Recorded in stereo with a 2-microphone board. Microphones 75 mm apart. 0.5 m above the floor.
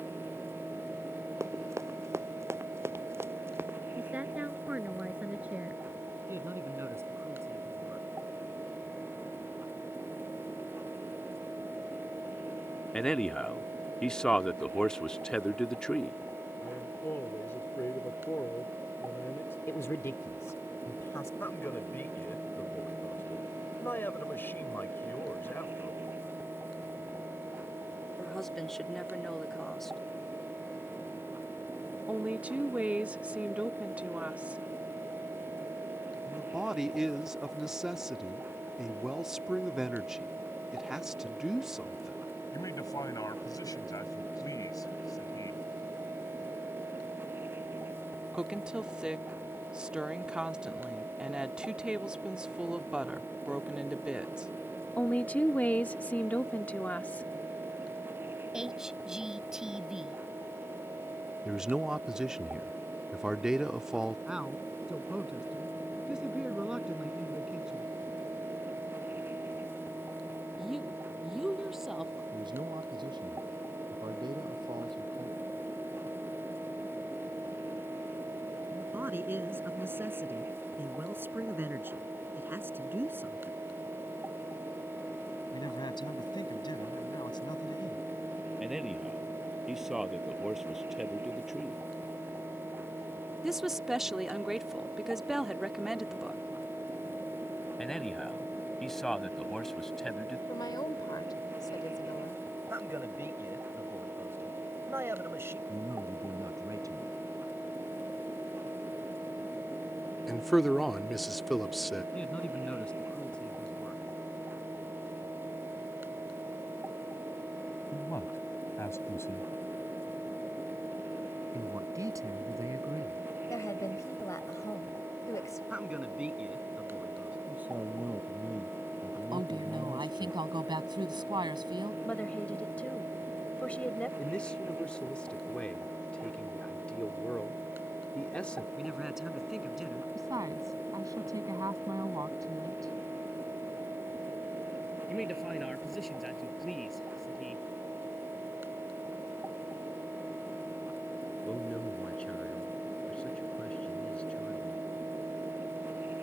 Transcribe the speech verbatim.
He sat down corner-wise on a chair. He had not even noticed the cruelty of his work. And anyhow, he saw that the horse was tethered to the tree. I'm always afraid of a quarrel when I'm ex- It was ridiculous. Impossible. I'm gonna beat you, the boy boasted. Not having a machine like yours, after all. Her husband should never know the cost. Only two ways seemed open to us. The body is, of necessity, a wellspring of energy. It has to do something. You may define our positions as you please, said he. Cook until thick, stirring constantly, and add two tablespoons full of butter, broken into bits. Only two ways seemed open to us. H G T V. There is no opposition here. If our data of fault... Al, still protesting, disappeared reluctantly into the kitchen. You, you yourself... There is no opposition here. If our data of faults are clear. The body is, of necessity, a wellspring of energy. It has to do something. We never had time to think of dinner, and now it's nothing to eat. And anyhow, he saw that the horse was tethered to the tree. This was specially ungrateful, because Belle had recommended the book. And anyhow, he saw that the horse was tethered to... For my own part, said Isabella. I'm gonna beat you, the boy boasted. Not having a machine. You know you do not write to me. And further on, Missus Phillips said... He had not even noticed the cruelty of his work. In what? Asked Lucy. In what detail did they agree? There had been people at the home who explained... I'm gonna beat you, the boy boasted. You sound well to me. Oh dear, no, I think I'll go back through the Squire's field. Mother hated it too, for she had never... In this universalistic way, taking the ideal world, the essence... We never had time to think of dinner. Besides, I shall take a half-mile walk tonight. You may define our positions as you please, said he. Oh no, my child, for such a question is childish.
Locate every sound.
1.4 s running footsteps: 40° right (ahead or behind); by 3.8 s 30° right (ahead or behind)
4.0 s a woman speaking: 20° right (ahead or behind)
6.3 s a man speaking: 35° right (ahead or behind)
12.9 s a man speaking: 10° left (ahead or behind)
16.6 s a man speaking: 35° left (ahead or behind)
19.7 s a man speaking: 40° left (ahead or behind)
21.4 s a man speaking: 30° left (ahead or behind)
28.2 s a woman speaking: 5° left (ahead or behind)
32.1 s a woman speaking: 15° right (ahead or behind)
36.3 s a man speaking: 5° right (ahead or behind)
42.5 s a man speaking: 50° left (ahead or behind)
48.3 s a woman speaking: 10° right (ahead or behind)
55.0 s a woman speaking: 20° left (ahead or behind)
58.5 s a woman speaking: 10° right (ahead or behind)
61.5 s a man speaking: 10° right (ahead or behind)
64.3 s a man speaking: 10° right (ahead or behind)
70.6 s a woman speaking: 5° right (ahead or behind)
72.3 s a man speaking: 75° right (ahead or behind)
78.7 s a man speaking: 30° right (ahead or behind)
85.5 s a man speaking: 75° left (ahead or behind)
88.6 s a man speaking: 5° right (ahead or behind)
93.4 s a woman speaking: 5° right (ahead or behind)
97.8 s a man speaking: 5° left (ahead or behind)
100.5 s a woman speaking: 60° left (ahead or behind)
102.7 s a man speaking: 35° right (ahead or behind)
105.7 s a man speaking: 45° right (ahead or behind)
110.3 s a man speaking: centre (ahead or behind)
112.1 s a man speaking: 15° left (ahead or behind)
117.9 s a man speaking: 35° left (ahead or behind)
121.5 s a man speaking: 45° right (ahead or behind)
123.5 s a woman speaking: 45° left (ahead or behind)
125.7 s a man speaking: 15° right (ahead or behind)
127.5 s a man speaking: 20° right (ahead or behind)
129.3 s a woman speaking: 75° right (ahead or behind)
132.0 s a woman speaking: 15° left (ahead or behind)
134.2 s a man speaking: 15° left (ahead or behind)
138.8 s a man speaking: 5° right (ahead or behind)
140.2 s a woman speaking: 50° right (ahead or behind)
145.1 s a man speaking: centre (ahead or behind)
151.4 s a man speaking: 15° left (ahead or behind)